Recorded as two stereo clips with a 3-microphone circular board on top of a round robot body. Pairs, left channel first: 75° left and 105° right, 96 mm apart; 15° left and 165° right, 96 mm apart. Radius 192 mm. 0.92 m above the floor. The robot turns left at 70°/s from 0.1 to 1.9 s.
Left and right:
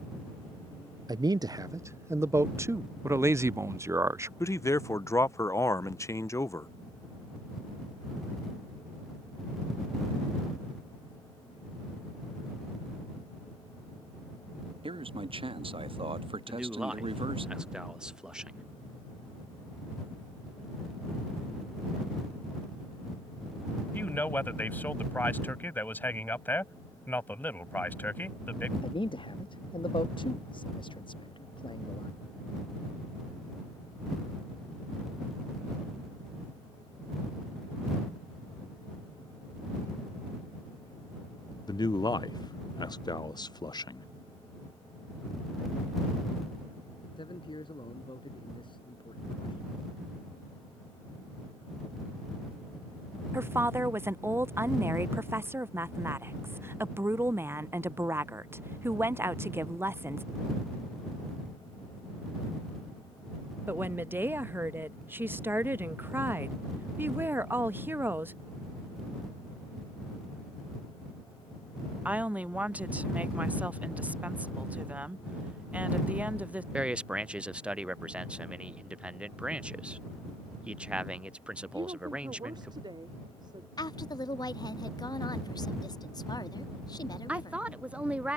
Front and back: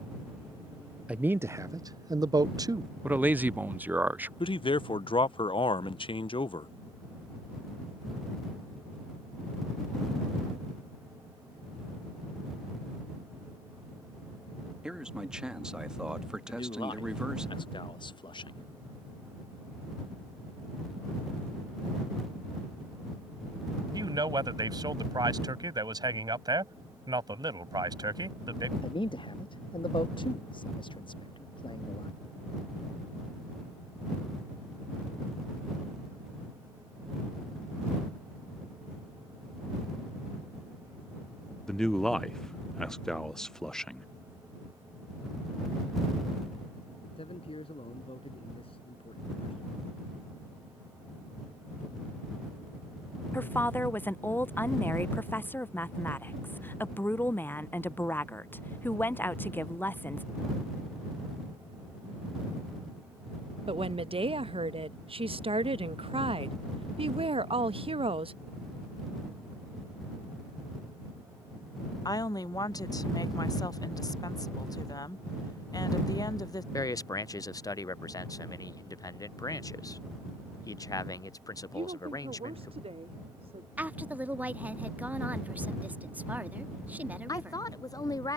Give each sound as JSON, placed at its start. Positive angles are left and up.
{"t": 1.1, "sound": "a man speaking", "azimuth_deg": -90}
{"t": 3.0, "sound": "a man speaking", "azimuth_deg": -115}
{"t": 4.4, "sound": "a man speaking", "azimuth_deg": 20}
{"t": 14.8, "sound": "a man speaking", "azimuth_deg": -80}
{"t": 16.5, "sound": "a man speaking", "azimuth_deg": -20}
{"t": 23.9, "sound": "a man speaking", "azimuth_deg": 150}
{"t": 28.8, "sound": "a man speaking", "azimuth_deg": 45}
{"t": 41.7, "sound": "a man speaking", "azimuth_deg": 100}
{"t": 47.2, "sound": "a man speaking", "azimuth_deg": 40}
{"t": 53.3, "sound": "a woman speaking", "azimuth_deg": -45}
{"t": 63.7, "sound": "a woman speaking", "azimuth_deg": -170}
{"t": 72.0, "sound": "a woman speaking", "azimuth_deg": -30}
{"t": 76.7, "sound": "a man speaking", "azimuth_deg": -25}
{"t": 81.7, "sound": "a woman speaking", "azimuth_deg": -150}
{"t": 83.8, "sound": "a woman speaking", "azimuth_deg": 120}
{"t": 87.3, "sound": "a woman speaking", "azimuth_deg": -30}